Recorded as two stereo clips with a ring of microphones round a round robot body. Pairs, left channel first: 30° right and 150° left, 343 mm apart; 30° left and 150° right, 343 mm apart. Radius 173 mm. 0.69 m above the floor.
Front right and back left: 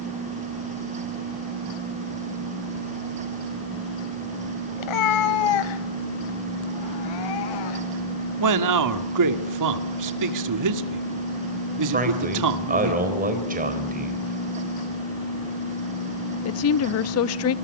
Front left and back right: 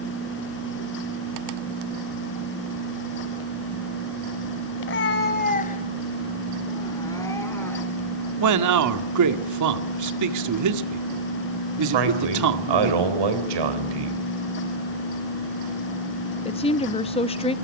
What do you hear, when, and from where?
4.8 s a cat meowing: 25° right, 1.4 m; by 8.1 s 55° right, 3 m
8.4 s a man speaking: straight behind, 1.8 m
11.9 s a man speaking: 145° right, 3.5 m
16.4 s a woman speaking: 35° right, 0.6 m